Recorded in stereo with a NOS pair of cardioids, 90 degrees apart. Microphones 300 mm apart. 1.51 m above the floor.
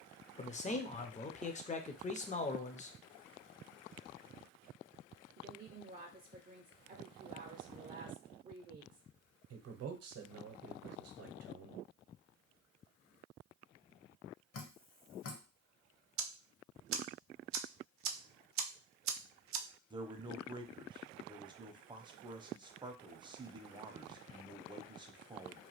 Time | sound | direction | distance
0.4 | a man speaking | 25° left | 0.6 m
5.4 | a woman speaking | 30° right | 0.6 m
9.5 | a man speaking | 55° right | 0.8 m
14.5 | dripping | 50° left | 1.0 m
16.2 | ticking | 65° right | 0.6 m
19.9 | a man speaking | 15° right | 0.7 m